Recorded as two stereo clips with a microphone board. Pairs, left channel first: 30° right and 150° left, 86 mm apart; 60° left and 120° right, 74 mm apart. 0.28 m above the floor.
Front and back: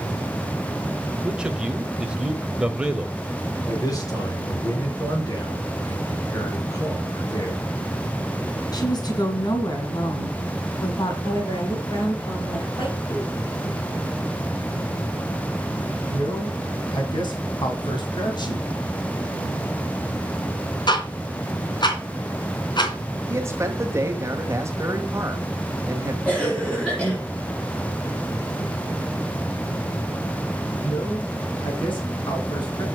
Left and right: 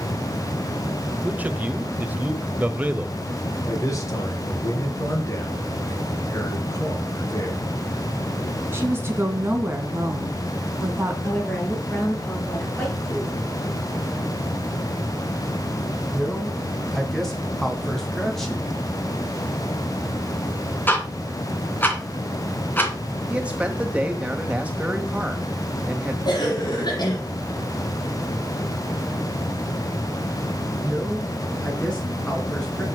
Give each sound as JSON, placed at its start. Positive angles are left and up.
{"t": 1.2, "sound": "a man speaking", "azimuth_deg": -150, "distance_m": 0.9}
{"t": 3.7, "sound": "a man speaking", "azimuth_deg": 15, "distance_m": 3.5}
{"t": 8.7, "sound": "a woman speaking", "azimuth_deg": -65, "distance_m": 2.5}
{"t": 11.2, "sound": "a woman speaking", "azimuth_deg": -10, "distance_m": 5.0}
{"t": 16.1, "sound": "a man speaking", "azimuth_deg": -25, "distance_m": 1.8}
{"t": 20.9, "sound": "ticking", "azimuth_deg": -5, "distance_m": 2.5}
{"t": 23.3, "sound": "a man speaking", "azimuth_deg": 175, "distance_m": 1.9}
{"t": 26.2, "sound": "a cough", "azimuth_deg": 45, "distance_m": 3.0}
{"t": 30.8, "sound": "a man speaking", "azimuth_deg": -15, "distance_m": 4.5}